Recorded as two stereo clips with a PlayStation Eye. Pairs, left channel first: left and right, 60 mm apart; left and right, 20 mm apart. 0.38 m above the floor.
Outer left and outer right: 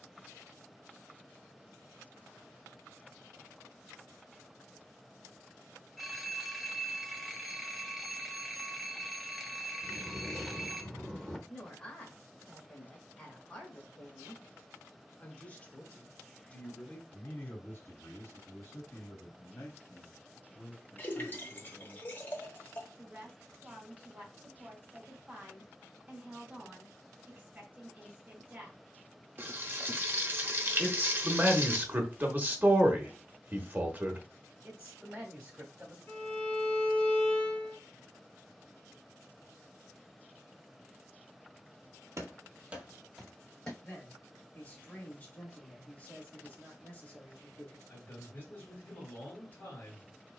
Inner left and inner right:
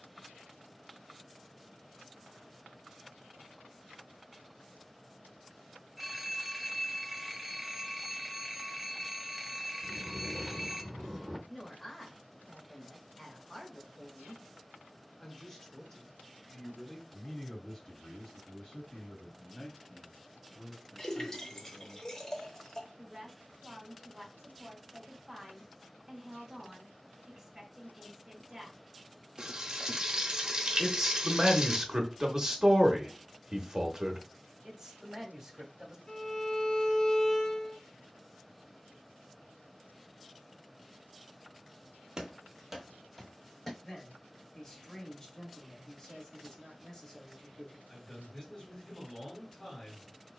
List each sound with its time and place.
6.0 s a phone ringing: centre (ahead or behind), 0.7 m
9.8 s snoring: 10° left (ahead or behind), 0.6 m
11.5 s a woman speaking: 20° left (ahead or behind), 1.1 m
15.2 s a man speaking: 25° left (ahead or behind), 0.9 m
17.1 s a man speaking: 40° left (ahead or behind), 2 m
19.4 s a man speaking: 55° left (ahead or behind), 2 m
21.0 s a splash: 30° left (ahead or behind), 0.8 m
23.0 s a woman speaking: 25° right (ahead or behind), 1.6 m
29.4 s frying: 40° right (ahead or behind), 0.7 m
30.8 s a man speaking: 30° right (ahead or behind), 1.0 m
34.6 s a man speaking: 30° right (ahead or behind), 1.2 m
36.1 s a violin: 25° left (ahead or behind), 1.2 m
42.2 s running footsteps: 55° right (ahead or behind), 0.7 m; by 43.7 s 15° left (ahead or behind), 1.4 m
43.8 s a man speaking: 30° left (ahead or behind), 1.7 m
47.9 s a man speaking: 35° left (ahead or behind), 2 m